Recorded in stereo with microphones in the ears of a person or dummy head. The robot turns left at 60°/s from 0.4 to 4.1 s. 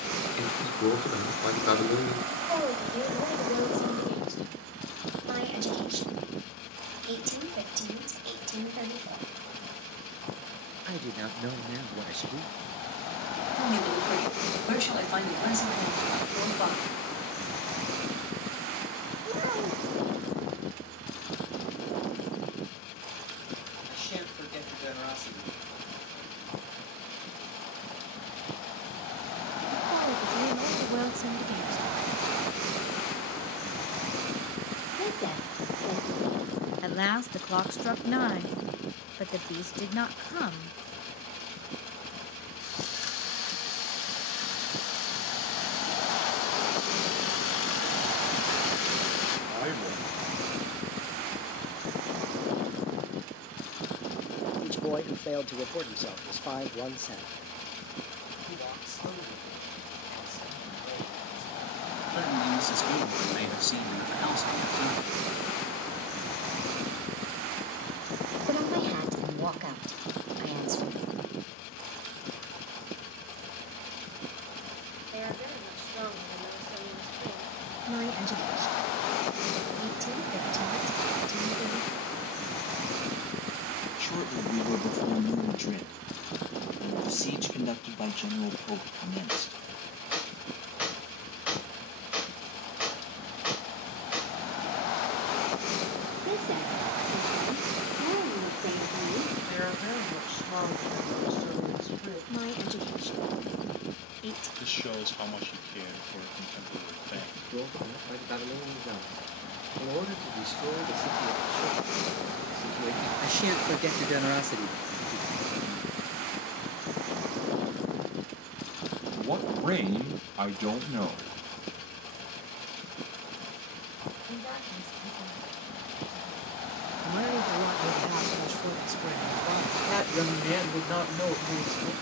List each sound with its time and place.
0.4 s a man speaking: 150° left, 3 m; by 2.2 s 45° left, 3 m
2.3 s a woman speaking: 135° right, 5.5 m; by 4.6 s 115° left, 5.5 m
5.2 s a woman speaking: 85° right, 4.5 m
10.8 s a man speaking: 55° right (ahead or behind), 0.5 m
13.6 s a man speaking: 45° left (ahead or behind), 6 m
19.2 s a child speaking: 35° right (ahead or behind), 0.5 m
23.9 s a man speaking: 35° left (ahead or behind), 7.5 m
29.7 s a woman speaking: 80° right, 0.7 m
35.0 s a woman speaking: 20° left (ahead or behind), 4 m
36.8 s a woman speaking: 50° left (ahead or behind), 0.6 m
42.6 s sawing: 65° left (ahead or behind), 1.0 m
49.5 s a man speaking: 40° right (ahead or behind), 1.6 m
54.6 s a man speaking: 10° left (ahead or behind), 0.5 m
58.5 s a man speaking: 65° left (ahead or behind), 6 m
62.1 s a man speaking: 80° left, 2 m
68.5 s a woman speaking: 55° right (ahead or behind), 2 m
75.1 s a woman speaking: 80° right, 3.5 m
77.9 s a woman speaking: 15° right (ahead or behind), 1.1 m
84.0 s a man speaking: 30° left (ahead or behind), 1.6 m
89.3 s a gunshot: 10° right (ahead or behind), 2.5 m
96.2 s a woman speaking: 70° right (ahead or behind), 2.5 m
99.5 s a woman speaking: 30° left (ahead or behind), 8 m
102.3 s a woman speaking: 30° left (ahead or behind), 0.7 m
104.6 s a man speaking: 50° left (ahead or behind), 1.0 m
107.1 s a man speaking: 50° right (ahead or behind), 2.5 m
113.2 s a man speaking: 45° right (ahead or behind), 0.5 m
119.2 s a man speaking: 30° right (ahead or behind), 1.4 m
124.3 s a woman speaking: 30° left (ahead or behind), 7 m
127.0 s a man speaking: 65° right (ahead or behind), 1.0 m
129.9 s a woman speaking: centre (ahead or behind), 3.5 m